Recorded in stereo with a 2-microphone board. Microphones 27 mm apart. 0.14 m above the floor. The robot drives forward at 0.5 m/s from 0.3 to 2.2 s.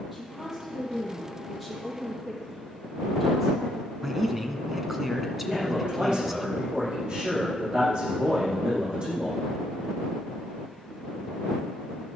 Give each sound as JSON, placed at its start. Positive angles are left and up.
{"t": 0.1, "sound": "a woman speaking", "side_deg": -15, "distance_m": 4.0}
{"t": 4.0, "sound": "a man speaking", "side_deg": -10, "distance_m": 1.6}
{"t": 5.5, "sound": "a man speaking", "side_deg": -50, "distance_m": 7.0}